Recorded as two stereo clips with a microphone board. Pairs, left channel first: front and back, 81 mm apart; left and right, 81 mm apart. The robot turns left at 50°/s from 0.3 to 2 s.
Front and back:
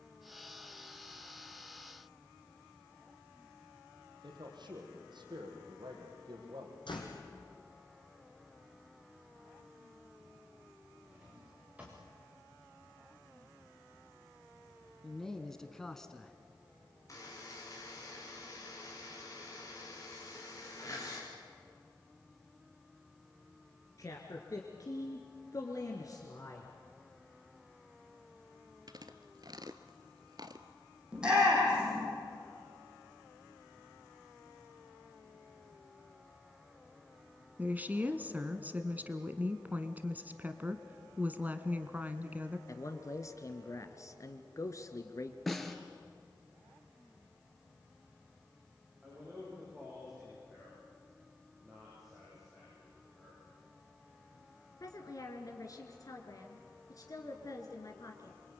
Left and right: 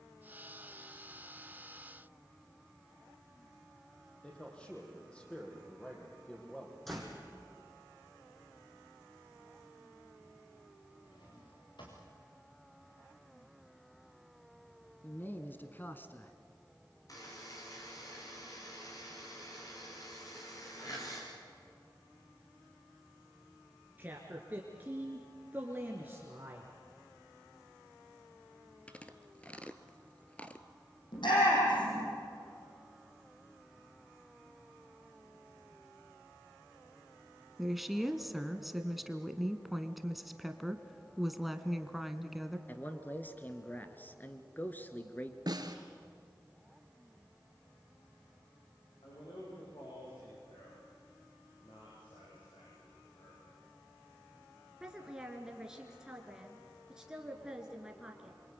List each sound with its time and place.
4.2 s a man speaking: 165° left, 5 m
6.9 s a door slam: straight ahead, 4.5 m
11.1 s a drawer: 110° left, 6 m
15.0 s a man speaking: 80° left, 1.3 m
17.1 s a buzzer: 50° left, 7.5 m
24.0 s a man speaking: 30° right, 2.5 m
28.9 s chewing: 160° left, 1.2 m
31.1 s a shout: 100° left, 7 m
37.6 s a woman speaking: 175° right, 1.2 m
42.7 s a man speaking: 30° left, 1.8 m
45.5 s a snare drum: 90° right, 2 m
49.0 s a man speaking: 95° left, 7.5 m
54.8 s a woman speaking: 10° right, 2.5 m